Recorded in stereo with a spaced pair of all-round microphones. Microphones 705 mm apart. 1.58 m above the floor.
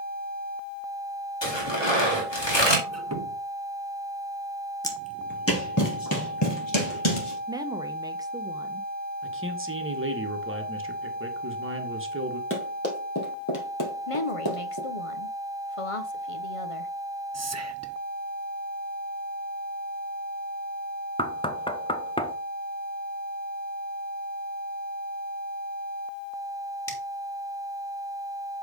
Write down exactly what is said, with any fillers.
Memory makes the one. I can't see any lady, replied Mister Pickwick, whose mind was filled with... Memory makes the one, philosophy the other. Said.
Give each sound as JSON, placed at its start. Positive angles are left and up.
{"t": 1.4, "sound": "tearing paper", "side_deg": 35, "distance_m": 2.0}
{"t": 2.9, "sound": "a squeak", "side_deg": -20, "distance_m": 1.0}
{"t": 4.8, "sound": "footsteps", "side_deg": 5, "distance_m": 1.7}
{"t": 7.5, "sound": "a woman speaking", "side_deg": -5, "distance_m": 1.0}
{"t": 9.2, "sound": "a man speaking", "side_deg": -15, "distance_m": 1.6}
{"t": 12.5, "sound": "running footsteps", "side_deg": 20, "distance_m": 2.5}
{"t": 14.1, "sound": "a woman speaking", "side_deg": 50, "distance_m": 1.0}
{"t": 17.3, "sound": "whispering", "side_deg": -25, "distance_m": 0.5}
{"t": 21.2, "sound": "knocking", "side_deg": 10, "distance_m": 0.6}
{"t": 26.9, "sound": "a finger snap", "side_deg": 35, "distance_m": 3.5}